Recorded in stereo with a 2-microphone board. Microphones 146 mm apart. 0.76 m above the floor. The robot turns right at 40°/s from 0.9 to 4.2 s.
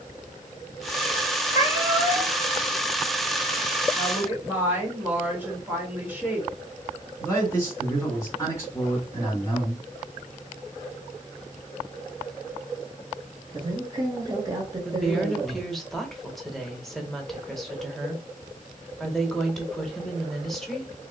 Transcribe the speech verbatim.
Now look at mine, large and finely shaped. Why this river was unexplored and unknown. The baron appears thoughtful today, said Monte Cristo to her. Are they going to put him in the ministry?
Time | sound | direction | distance
1.5 | a cat meowing | 155° right | 1.1 m
3.9 | a woman speaking | 20° right (ahead or behind) | 1.2 m
7.2 | a man speaking | 20° left (ahead or behind) | 2 m
13.5 | a woman speaking | 25° right (ahead or behind) | 1.0 m
14.8 | a woman speaking | centre (ahead or behind) | 0.8 m